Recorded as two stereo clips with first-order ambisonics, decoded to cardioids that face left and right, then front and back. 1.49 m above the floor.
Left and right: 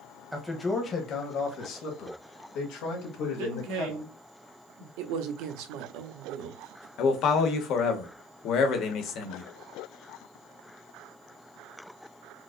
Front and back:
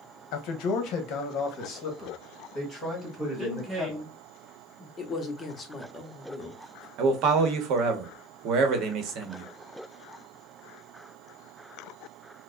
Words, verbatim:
After George had gotten off his slipper, they tried to put it in the kettle. It was against my own will. I will follow you forever, wherever they may send you.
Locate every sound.
0.3 s a man speaking: straight ahead, 0.8 m; by 4.1 s 70° left, 2.5 m
3.3 s a man speaking: 95° right, 1.3 m
5.0 s a man speaking: 70° right, 0.8 m
7.0 s a man speaking: 140° left, 0.8 m